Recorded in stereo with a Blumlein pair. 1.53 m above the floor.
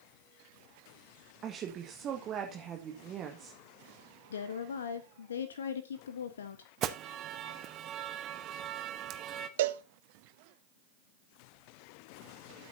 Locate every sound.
1.4 s a woman speaking: 30° right, 1.8 m
4.3 s a woman speaking: 65° left, 1.3 m
6.8 s an alarm: 35° right, 1.1 m
9.6 s a cowbell: 55° right, 0.7 m